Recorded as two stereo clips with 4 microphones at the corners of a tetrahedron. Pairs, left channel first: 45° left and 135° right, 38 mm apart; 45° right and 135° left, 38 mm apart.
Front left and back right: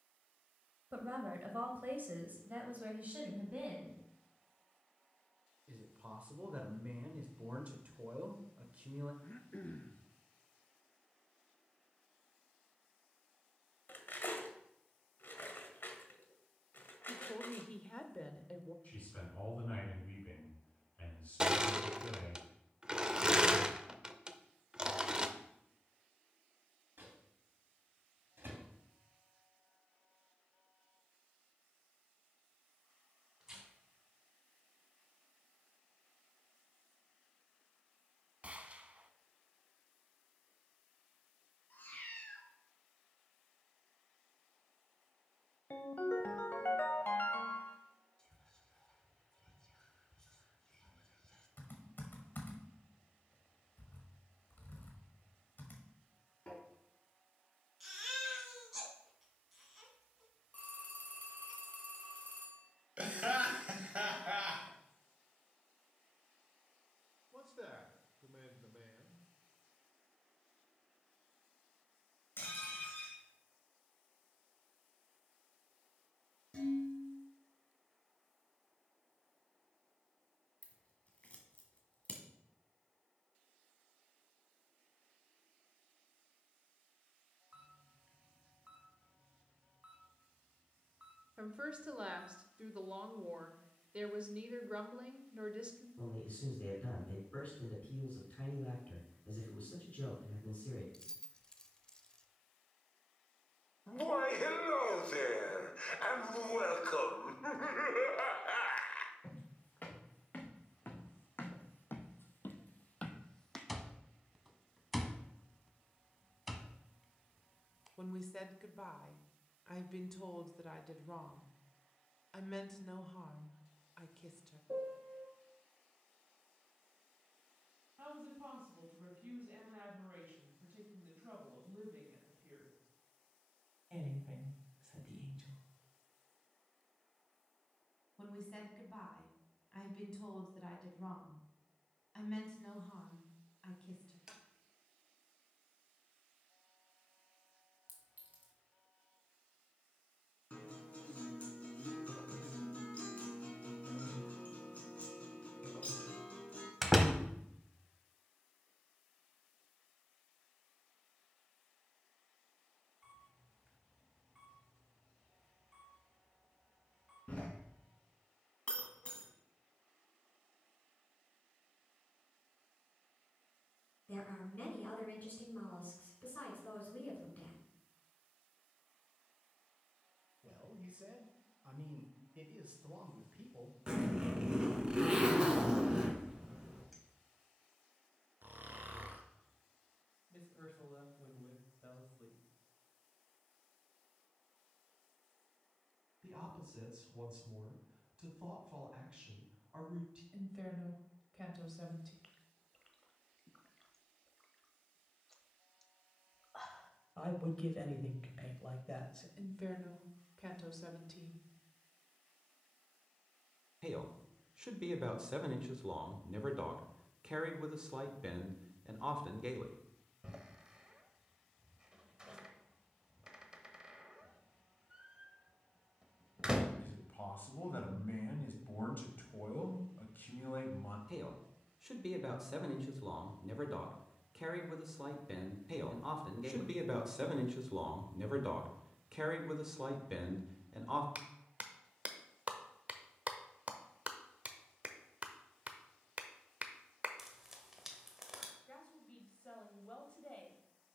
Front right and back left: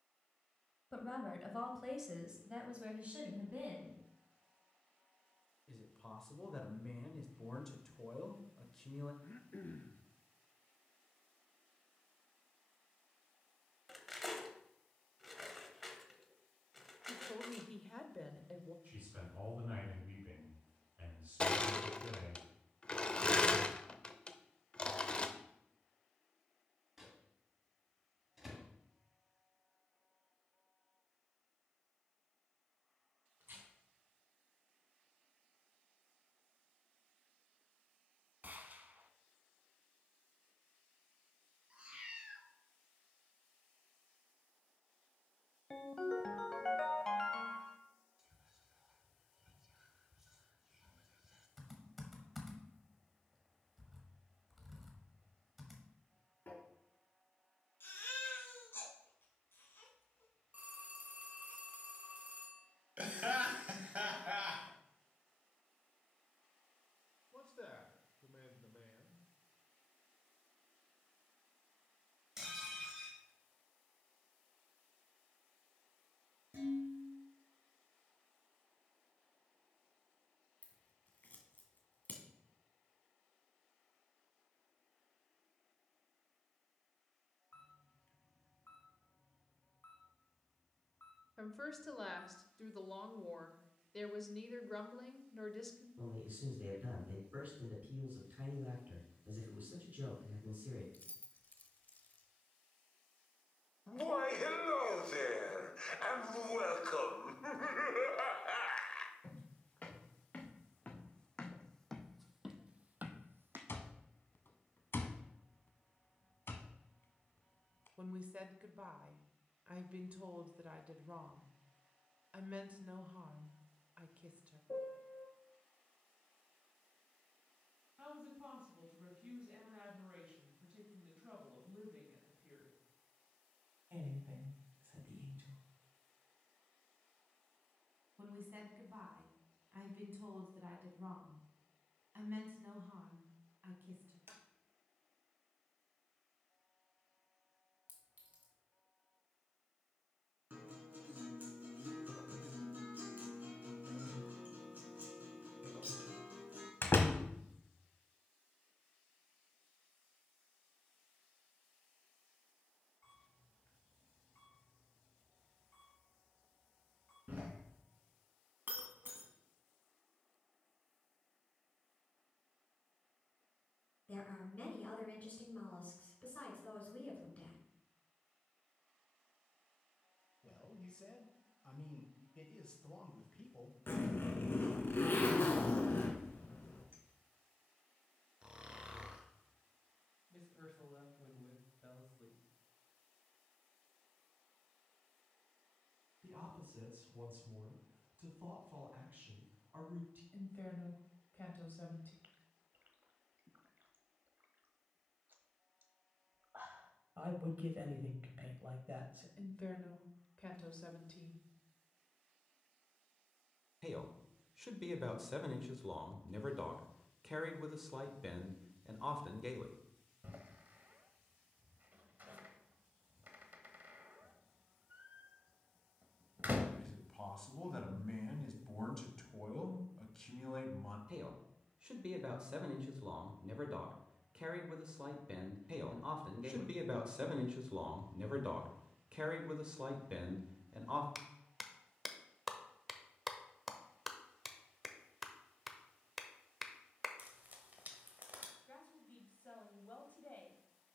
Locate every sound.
0.9 s a woman speaking: 110° right, 1.8 m; by 4.0 s 170° left, 3 m
5.7 s a man speaking: 120° right, 1.0 m
9.2 s throat clearing: 5° right, 0.9 m
13.9 s cutlery clinking: 45° left, 1.0 m
17.1 s a woman speaking: 20° left, 0.9 m
18.8 s a man speaking: 95° left, 4.5 m
21.4 s crushing: 80° right, 0.7 m
27.0 s a microwave: 145° right, 2 m
33.4 s tearing paper: 155° left, 3 m
38.4 s a gunshot: 175° left, 0.7 m
41.7 s a cat meowing: 75° left, 1.8 m
45.7 s a ringtone: 30° left, 0.9 m
48.2 s whispering: 75° left, 1.3 m
51.6 s typing on a keyboard: 45° left, 1.6 m
56.5 s tapping: 10° right, 3 m
57.8 s a baby crying: 50° right, 2.5 m
60.5 s a phone ringing: 90° left, 2.5 m
63.0 s laughter: straight behind, 1.8 m
67.3 s a man speaking: 60° right, 1.1 m
72.4 s dishes clattering: 60° left, 4 m
76.5 s dishes clattering: 110° left, 3.5 m
80.6 s scissors: 5° right, 1.7 m
87.5 s a camera shutter: 70° right, 1.3 m
91.4 s a woman speaking: 125° right, 1.0 m
96.0 s a man speaking: 95° left, 4.5 m
100.9 s keys jangling: 20° right, 0.7 m
103.9 s laughter: 5° left, 1.1 m
109.2 s footsteps: straight ahead, 3.5 m; by 113.6 s 125° left, 1.2 m
113.7 s an alarm clock: 45° right, 1.0 m
118.0 s a woman speaking: 120° left, 0.9 m
124.7 s a piano: 80° right, 2 m
128.0 s a woman speaking: 170° right, 3 m
133.9 s a woman speaking: 150° left, 3 m
138.2 s a woman speaking: 115° left, 2.5 m
144.3 s tapping: 150° left, 1.9 m
147.9 s a clink: straight behind, 2.5 m
150.5 s a guitar: 95° left, 2.5 m
156.8 s a door slam: 50° right, 1.3 m
163.0 s a camera shutter: 60° right, 3 m
167.3 s a door slam: 95° left, 3.5 m
168.7 s breaking glass: 105° left, 1.7 m
174.1 s a woman speaking: 5° left, 3.5 m
180.4 s a man speaking: 100° right, 1.8 m
183.9 s a zipper: 70° right, 2 m
186.9 s a clink: 135° left, 1.9 m
188.4 s snoring: 160° right, 1.0 m
190.3 s a man speaking: 20° left, 2.5 m
196.2 s a man speaking: 165° left, 3 m
200.3 s a woman speaking: 45° right, 2.5 m
202.2 s a gasp: 125° left, 1.1 m
207.2 s a man speaking: 115° left, 1.6 m
209.4 s a woman speaking: 30° right, 1.4 m
213.8 s a man speaking: 150° right, 1.0 m
220.2 s a door slam: 160° left, 1.0 m
226.8 s a man speaking: 35° left, 2.0 m
231.1 s a man speaking: 155° left, 1.2 m
235.7 s a man speaking: 165° left, 1.3 m
241.2 s a clap: 140° right, 0.9 m
247.2 s frying: 150° left, 1.4 m
248.7 s a woman speaking: 10° right, 2.0 m